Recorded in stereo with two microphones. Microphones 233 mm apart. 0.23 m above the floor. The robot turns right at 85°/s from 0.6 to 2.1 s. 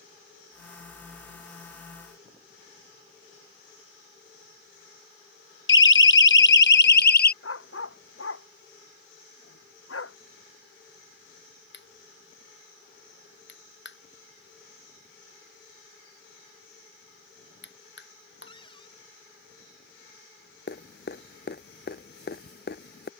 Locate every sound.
5.7 s a siren: 60° left (ahead or behind); by 7.3 s 45° left (ahead or behind)
7.4 s a dog barking: 70° left (ahead or behind)
11.7 s cutlery clinking: 50° left (ahead or behind)
18.5 s a cupboard door: 20° left (ahead or behind)
20.7 s dripping: 50° left (ahead or behind)